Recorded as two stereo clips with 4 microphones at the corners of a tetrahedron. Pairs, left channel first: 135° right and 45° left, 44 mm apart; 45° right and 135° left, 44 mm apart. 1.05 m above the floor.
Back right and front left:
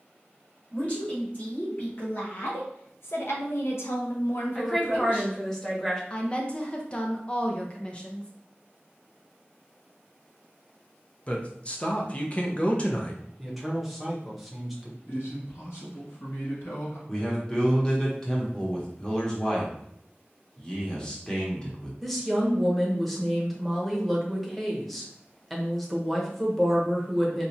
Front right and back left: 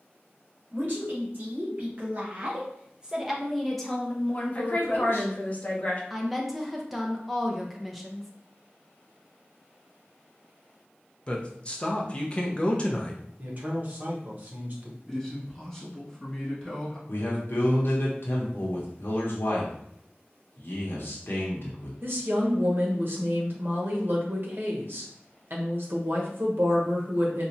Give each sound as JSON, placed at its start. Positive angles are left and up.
{"t": 0.7, "sound": "a woman speaking", "azimuth_deg": 175, "distance_m": 1.9}
{"t": 4.5, "sound": "a woman speaking", "azimuth_deg": -60, "distance_m": 0.8}
{"t": 6.1, "sound": "a woman speaking", "azimuth_deg": -145, "distance_m": 0.6}
{"t": 11.3, "sound": "a man speaking", "azimuth_deg": -90, "distance_m": 0.6}
{"t": 13.4, "sound": "a man speaking", "azimuth_deg": 130, "distance_m": 0.9}
{"t": 15.1, "sound": "a man speaking", "azimuth_deg": -125, "distance_m": 1.7}
{"t": 17.1, "sound": "a man speaking", "azimuth_deg": -60, "distance_m": 0.9}
{"t": 22.0, "sound": "a woman speaking", "azimuth_deg": 140, "distance_m": 1.0}